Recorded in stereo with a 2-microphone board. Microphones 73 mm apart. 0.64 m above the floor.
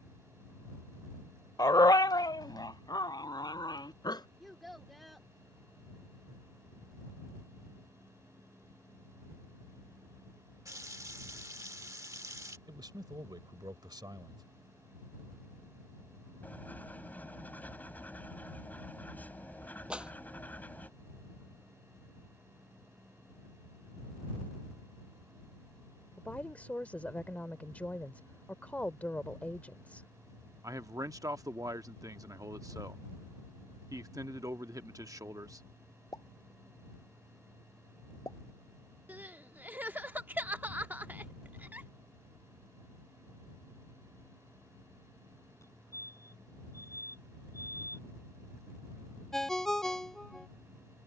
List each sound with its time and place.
1.6 s a dog barking: 60° left (ahead or behind); by 4.3 s 75° left (ahead or behind)
4.4 s a child speaking: centre (ahead or behind)
10.7 s a running tap: 50° right (ahead or behind)
12.7 s a man speaking: 75° right (ahead or behind)
16.4 s writing: 25° left (ahead or behind)
19.9 s a clap: 15° right (ahead or behind)
26.2 s a woman speaking: 20° left (ahead or behind)
30.6 s a man speaking: 50° right (ahead or behind)
36.1 s a pop: 60° left (ahead or behind)
39.1 s crying: 25° right (ahead or behind)
45.6 s a fire alarm: 45° left (ahead or behind)
49.3 s a ringtone: 5° left (ahead or behind)